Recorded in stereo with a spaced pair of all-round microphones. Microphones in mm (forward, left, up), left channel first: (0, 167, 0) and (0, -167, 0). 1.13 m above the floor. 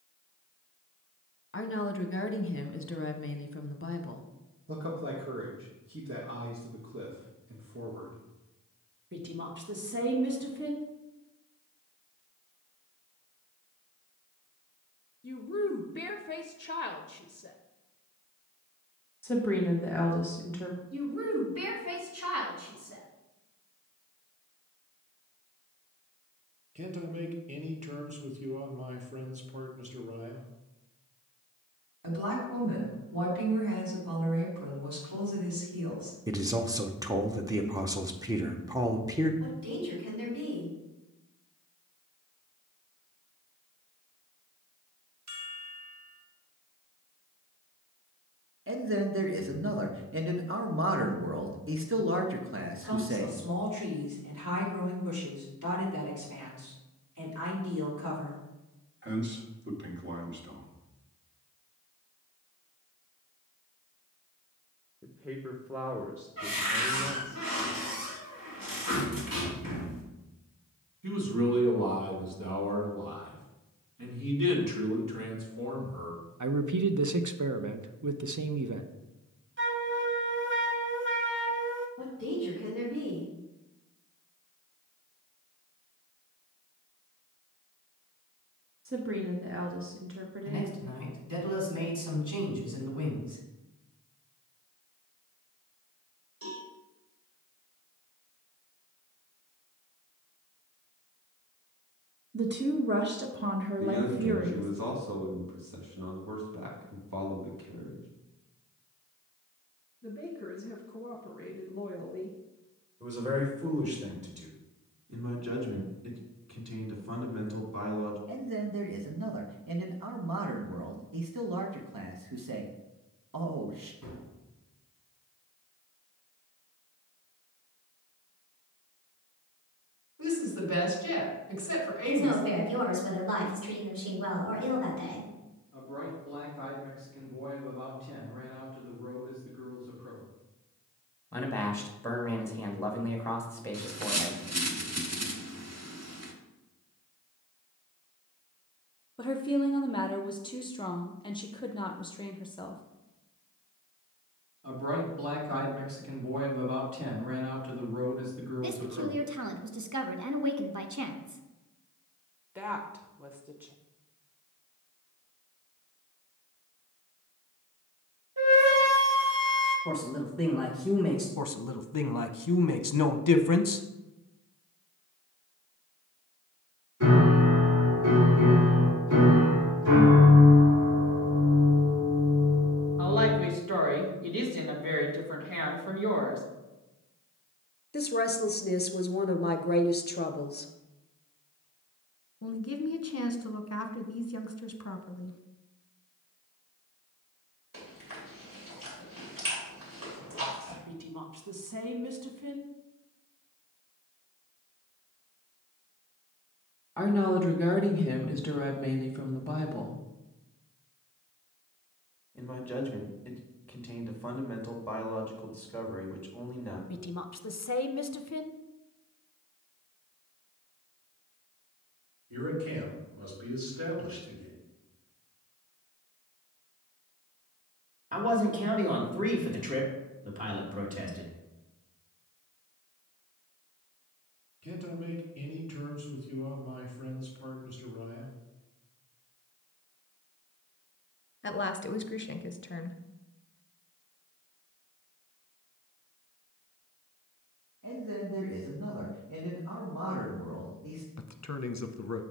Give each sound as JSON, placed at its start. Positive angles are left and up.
{"t": 1.5, "sound": "a woman speaking", "side_deg": 40, "distance_m": 0.7}
{"t": 4.7, "sound": "a man speaking", "side_deg": -40, "distance_m": 1.3}
{"t": 9.1, "sound": "a woman speaking", "side_deg": -35, "distance_m": 1.1}
{"t": 15.2, "sound": "a woman speaking", "side_deg": 35, "distance_m": 0.5}
{"t": 19.2, "sound": "a woman speaking", "side_deg": 5, "distance_m": 1.2}
{"t": 20.9, "sound": "a woman speaking", "side_deg": -50, "distance_m": 2.5}
{"t": 26.8, "sound": "a man speaking", "side_deg": -20, "distance_m": 1.2}
{"t": 32.0, "sound": "a woman speaking", "side_deg": -85, "distance_m": 3.0}
{"t": 36.3, "sound": "a man speaking", "side_deg": -10, "distance_m": 0.6}
{"t": 39.4, "sound": "a woman speaking", "side_deg": -85, "distance_m": 4.0}
{"t": 45.3, "sound": "a chime", "side_deg": -55, "distance_m": 1.2}
{"t": 48.7, "sound": "a man speaking", "side_deg": -40, "distance_m": 1.0}
{"t": 52.8, "sound": "a woman speaking", "side_deg": -65, "distance_m": 3.5}
{"t": 59.0, "sound": "a man speaking", "side_deg": -35, "distance_m": 1.6}
{"t": 65.0, "sound": "a woman speaking", "side_deg": -5, "distance_m": 0.7}
{"t": 66.4, "sound": "a cupboard door", "side_deg": -75, "distance_m": 3.0}
{"t": 71.0, "sound": "a man speaking", "side_deg": -70, "distance_m": 2.0}
{"t": 76.4, "sound": "a man speaking", "side_deg": -60, "distance_m": 0.6}
{"t": 79.6, "sound": "a flute", "side_deg": -35, "distance_m": 0.8}
{"t": 82.0, "sound": "a woman speaking", "side_deg": -80, "distance_m": 2.5}
{"t": 88.8, "sound": "a woman speaking", "side_deg": -40, "distance_m": 0.7}
{"t": 90.4, "sound": "a man speaking", "side_deg": -65, "distance_m": 3.5}
{"t": 96.4, "sound": "a cowbell", "side_deg": -85, "distance_m": 3.0}
{"t": 102.3, "sound": "a woman speaking", "side_deg": -30, "distance_m": 0.7}
{"t": 103.8, "sound": "a man speaking", "side_deg": -80, "distance_m": 1.5}
{"t": 110.0, "sound": "a woman speaking", "side_deg": 30, "distance_m": 0.9}
{"t": 113.0, "sound": "a man speaking", "side_deg": -20, "distance_m": 2.0}
{"t": 115.1, "sound": "a man speaking", "side_deg": -55, "distance_m": 3.0}
{"t": 118.3, "sound": "a man speaking", "side_deg": -75, "distance_m": 0.7}
{"t": 124.0, "sound": "a gunshot", "side_deg": -70, "distance_m": 2.5}
{"t": 130.2, "sound": "a woman speaking", "side_deg": -60, "distance_m": 3.0}
{"t": 132.0, "sound": "a woman speaking", "side_deg": -85, "distance_m": 3.5}
{"t": 135.7, "sound": "a man speaking", "side_deg": -70, "distance_m": 2.5}
{"t": 141.3, "sound": "a man speaking", "side_deg": 10, "distance_m": 1.3}
{"t": 143.7, "sound": "a bird", "side_deg": -50, "distance_m": 1.0}
{"t": 149.2, "sound": "a woman speaking", "side_deg": 15, "distance_m": 0.5}
{"t": 154.6, "sound": "a man speaking", "side_deg": -45, "distance_m": 2.0}
{"t": 158.6, "sound": "a woman speaking", "side_deg": -60, "distance_m": 0.8}
{"t": 162.6, "sound": "a woman speaking", "side_deg": -5, "distance_m": 0.9}
{"t": 168.4, "sound": "a flute", "side_deg": -65, "distance_m": 2.0}
{"t": 169.8, "sound": "a man speaking", "side_deg": 5, "distance_m": 1.5}
{"t": 171.4, "sound": "a man speaking", "side_deg": 70, "distance_m": 0.5}
{"t": 177.0, "sound": "a piano", "side_deg": -60, "distance_m": 3.5}
{"t": 183.0, "sound": "a woman speaking", "side_deg": -75, "distance_m": 1.8}
{"t": 187.9, "sound": "a woman speaking", "side_deg": 30, "distance_m": 0.6}
{"t": 192.4, "sound": "a woman speaking", "side_deg": 45, "distance_m": 0.7}
{"t": 197.7, "sound": "chewing", "side_deg": -75, "distance_m": 3.0}
{"t": 200.9, "sound": "a woman speaking", "side_deg": -70, "distance_m": 1.0}
{"t": 207.0, "sound": "a woman speaking", "side_deg": 5, "distance_m": 1.0}
{"t": 212.3, "sound": "a man speaking", "side_deg": 5, "distance_m": 1.5}
{"t": 216.9, "sound": "a woman speaking", "side_deg": 50, "distance_m": 0.6}
{"t": 222.3, "sound": "a man speaking", "side_deg": -80, "distance_m": 3.5}
{"t": 228.1, "sound": "a man speaking", "side_deg": -25, "distance_m": 2.0}
{"t": 234.6, "sound": "a man speaking", "side_deg": -50, "distance_m": 3.0}
{"t": 241.4, "sound": "a woman speaking", "side_deg": 35, "distance_m": 0.6}
{"t": 247.8, "sound": "a man speaking", "side_deg": -65, "distance_m": 1.5}
{"t": 251.2, "sound": "a man speaking", "side_deg": 55, "distance_m": 0.6}